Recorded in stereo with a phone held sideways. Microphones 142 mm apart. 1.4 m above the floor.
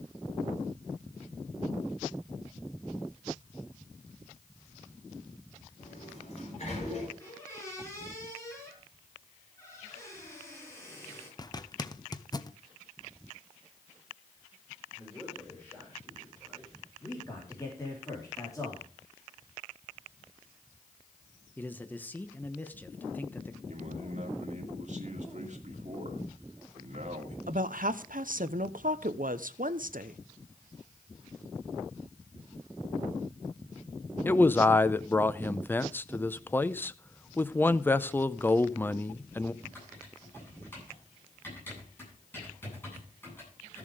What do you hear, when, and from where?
5.8 s a sliding door: 50° left (ahead or behind), 6 m
7.2 s a squeak: 20° left (ahead or behind), 6.5 m
11.4 s a zipper: 30° left (ahead or behind), 0.7 m
15.0 s a man speaking: 15° left (ahead or behind), 5.5 m
17.0 s a man speaking: 25° left (ahead or behind), 3.5 m
21.6 s a man speaking: 15° left (ahead or behind), 1.2 m
23.7 s a man speaking: 60° right (ahead or behind), 2.5 m
27.5 s a woman speaking: 75° right (ahead or behind), 0.8 m
34.2 s a man speaking: 15° left (ahead or behind), 0.6 m
39.6 s typing on a keyboard: 15° left (ahead or behind), 9.5 m